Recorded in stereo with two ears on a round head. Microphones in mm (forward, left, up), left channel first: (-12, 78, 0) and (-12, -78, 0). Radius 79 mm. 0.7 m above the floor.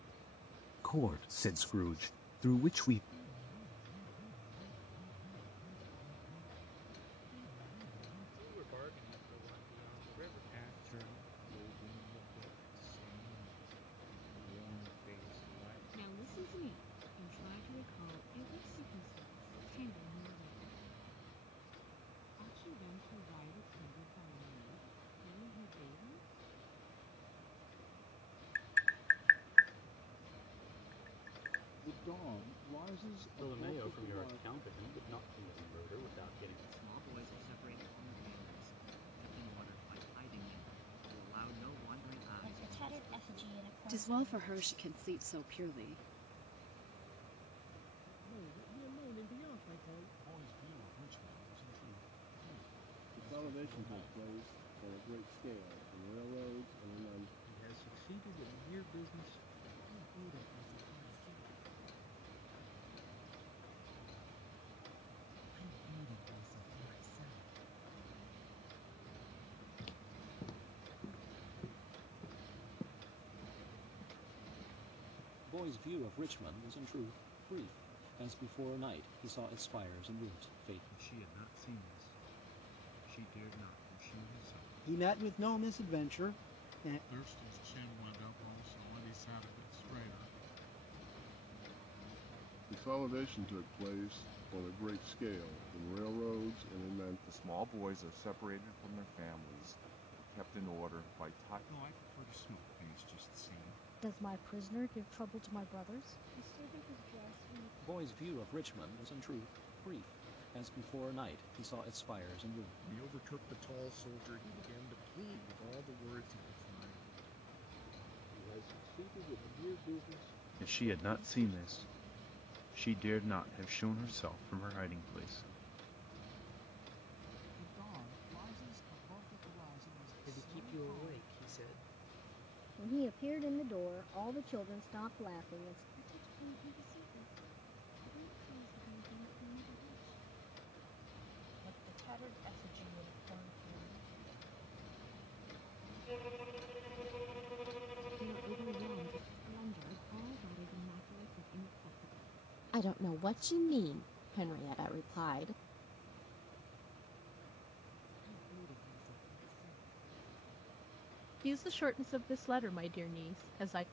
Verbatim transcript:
"Court," said Scrooge, "through which we were bargaining for one beyond the river." After closing the book, saying, worn-faced like. "Now listen to me, and try to recall every circumstance attending your wedding. Ought you then to ride attended by a maid carrying her baby? The dawn rises. Tolomeo, from your account of him, would not commit a murder without getting it. Small boys are separated from their families, kept in order by tithing men, who allow no wandering eyes. Like a tattered effigy in a corner. 'Tis well for her she can sleep so purely. No, we alone in the house, my boy. Boys view of Richmond is indeed great. Consolidation took place on a great scale in railroads and in London. He has succeeded in a mere business. How good it was at that city. How good it was at Versailles. Boy's view of Richmond was in truth brief. As before a night he saw its spires and roofs fade. But she had not seen this. She dared not, for she herself. He met with no misadventure. And Thurston's chin went up also, and he sat a bit straighter. Consolidation took place on a great scale in railroads and in men. The small boys are separated from their families, kept in order by time. No, I prefer to smoke things just the same. Does my prisoner give trouble to my brothers? The servant is dressed in... Boy's view of Richmond was in truth brief. As before a night he saw its spires and roofs. When he overtook the tall soldier, he began to plead with all the words he could find. He has succeeded in a mere business. If she had not seen this, she dared not have shown herself from her hiding place. The dawn rises above the horizon. Did he keep you awake? He said. When he appeared in the door, all the children stopped laughing and... I touch upon him the secret. Who calls the baby from the witch? Like the tattered effigy in a cornfield. They are overwhelmed with splendor, all that is immaculate and inaccessible. I don't know what you mean, Henrietta replied. Use the shortness of this letter, my dear niece, as I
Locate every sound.
0.8 s a man speaking: 20° left (ahead or behind)
3.1 s a piano: centre (ahead or behind)
8.4 s a man speaking: 55° right (ahead or behind)
10.5 s a man speaking: 10° left (ahead or behind)
15.9 s a woman speaking: 45° left (ahead or behind)
22.4 s a woman speaking: 35° left (ahead or behind)
28.6 s tapping: 10° left (ahead or behind)
31.8 s a man speaking: 35° left (ahead or behind)
33.4 s a man speaking: 30° left (ahead or behind)
36.7 s a man speaking: 45° right (ahead or behind)
42.4 s a woman speaking: 35° right (ahead or behind)
43.9 s a woman speaking: 50° right (ahead or behind)
48.1 s a woman speaking: 35° left (ahead or behind)
50.2 s a man speaking: 30° right (ahead or behind)
53.2 s a man speaking: 45° right (ahead or behind)
57.5 s a man speaking: 70° left (ahead or behind)
59.9 s a woman speaking: 20° right (ahead or behind)
65.5 s a woman speaking: 70° right (ahead or behind)
69.8 s footsteps: 45° left (ahead or behind); by 75.3 s centre (ahead or behind)
75.5 s a man speaking: 35° right (ahead or behind)
80.9 s a man speaking: 60° left (ahead or behind)
84.9 s a man speaking: 40° left (ahead or behind)
87.1 s a man speaking: 85° left
92.7 s a man speaking: 5° right (ahead or behind)
97.3 s a man speaking: 15° right (ahead or behind)
101.7 s a man speaking: 45° left (ahead or behind)
104.0 s a woman speaking: 5° left (ahead or behind)
106.4 s a woman speaking: 35° right (ahead or behind)
107.8 s a man speaking: centre (ahead or behind)
112.8 s a man speaking: 5° left (ahead or behind)
118.3 s a man speaking: 25° left (ahead or behind)
120.6 s a man speaking: 5° left (ahead or behind)
127.5 s a man speaking: 20° right (ahead or behind)
130.2 s a man speaking: 70° left (ahead or behind)
132.8 s a woman speaking: 5° left (ahead or behind)
136.0 s a woman speaking: 85° left
141.6 s a woman speaking: 20° right (ahead or behind)
146.1 s a violin: 5° left (ahead or behind)
148.2 s a woman speaking: 30° right (ahead or behind)
152.7 s a woman speaking: 25° left (ahead or behind)
158.2 s a woman speaking: 35° left (ahead or behind)
161.4 s a woman speaking: centre (ahead or behind)